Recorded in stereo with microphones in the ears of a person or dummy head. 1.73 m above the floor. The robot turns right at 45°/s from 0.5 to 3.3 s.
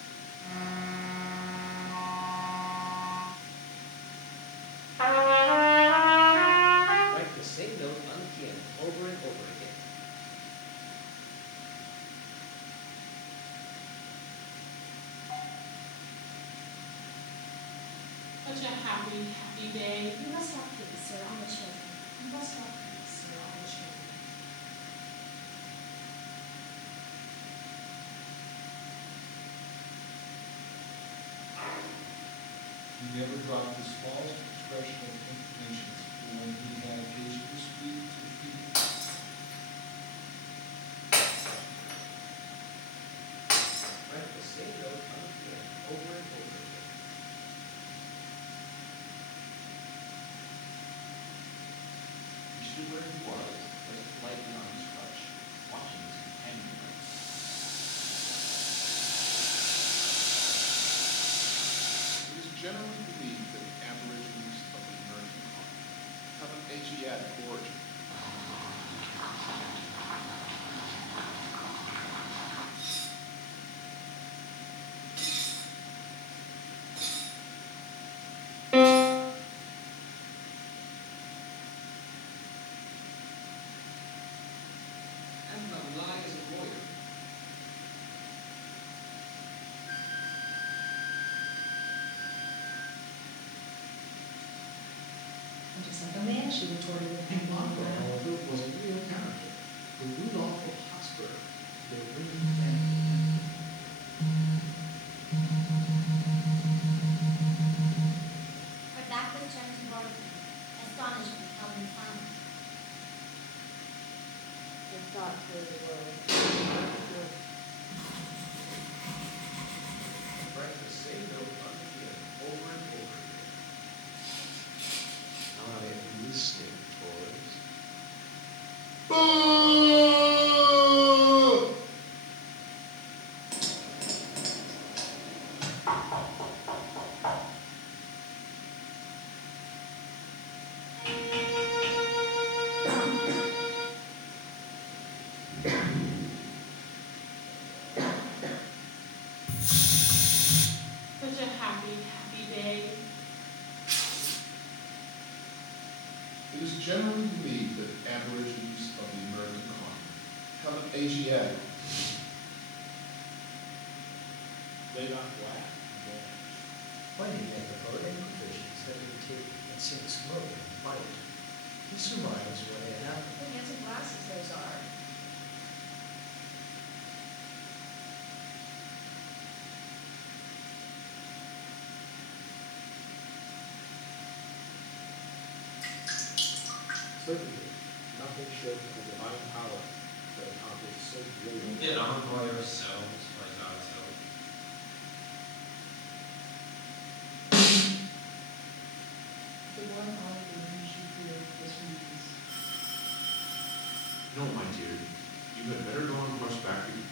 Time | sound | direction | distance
5.0 | a trumpet | 30° left (ahead or behind) | 1.3 m
7.1 | a man speaking | 45° left (ahead or behind) | 0.8 m
15.3 | a bell | 45° left (ahead or behind) | 0.7 m
18.4 | a woman speaking | 30° right (ahead or behind) | 1.4 m
20.2 | a woman speaking | 40° right (ahead or behind) | 1.8 m
22.1 | a woman speaking | 65° left (ahead or behind) | 2.5 m
31.6 | a clunk | 35° left (ahead or behind) | 2.0 m
33.0 | a man speaking | 90° left | 1.9 m
38.8 | breaking glass | 55° left (ahead or behind) | 1.7 m
44.1 | a man speaking | 55° left (ahead or behind) | 1.5 m
52.5 | a man speaking | 30° left (ahead or behind) | 2 m
57.0 | boiling | 70° left (ahead or behind) | 3 m
62.3 | a man speaking | 5° left (ahead or behind) | 0.7 m
68.1 | boiling | 25° right (ahead or behind) | 0.9 m
72.7 | dishes clattering | 10° right (ahead or behind) | 2.0 m
78.7 | a piano | 5° right (ahead or behind) | 0.6 m
85.5 | a man speaking | 60° right (ahead or behind) | 2.5 m
89.9 | a flute | 60° left (ahead or behind) | 0.6 m
95.8 | a woman speaking | 35° right (ahead or behind) | 1.6 m
97.3 | a man speaking | 50° left (ahead or behind) | 1.7 m
102.2 | a phone buzzing | 15° left (ahead or behind) | 0.6 m
109.0 | a woman speaking | centre (ahead or behind) | 1.8 m
114.9 | a woman speaking | 25° left (ahead or behind) | 0.7 m
116.3 | an explosion | 45° left (ahead or behind) | 1.0 m
117.9 | writing | centre (ahead or behind) | 1.4 m
120.5 | a man speaking | 65° left (ahead or behind) | 2.5 m
124.2 | a rattle | 25° left (ahead or behind) | 1.0 m
125.6 | a man speaking | 25° right (ahead or behind) | 0.6 m
129.1 | a scream | 30° left (ahead or behind) | 0.8 m
133.5 | typing on a keyboard | 5° right (ahead or behind) | 1.6 m
135.9 | knocking | 20° left (ahead or behind) | 1.4 m
141.0 | a violin | 60° left (ahead or behind) | 1.3 m
142.8 | a cough | 25° right (ahead or behind) | 0.7 m
149.5 | a hiss | 65° left (ahead or behind) | 0.7 m
151.2 | a woman speaking | 10° left (ahead or behind) | 1.3 m
153.9 | tearing paper | 20° right (ahead or behind) | 0.5 m
156.5 | a man speaking | 45° right (ahead or behind) | 1.0 m
161.7 | a whoosh | 75° right (ahead or behind) | 1.2 m
164.9 | a man speaking | 35° right (ahead or behind) | 0.8 m
167.2 | a man speaking | 75° left (ahead or behind) | 1.0 m
173.4 | a woman speaking | centre (ahead or behind) | 2.5 m
185.8 | dripping | 65° left (ahead or behind) | 1.8 m
187.2 | a man speaking | 5° left (ahead or behind) | 1.9 m
191.6 | a man speaking | 75° left (ahead or behind) | 2 m
197.5 | a snare drum | 85° left | 1.0 m
199.7 | a woman speaking | 5° left (ahead or behind) | 2.5 m
202.5 | a phone ringing | 10° right (ahead or behind) | 1.9 m
204.3 | a man speaking | 75° left (ahead or behind) | 2.5 m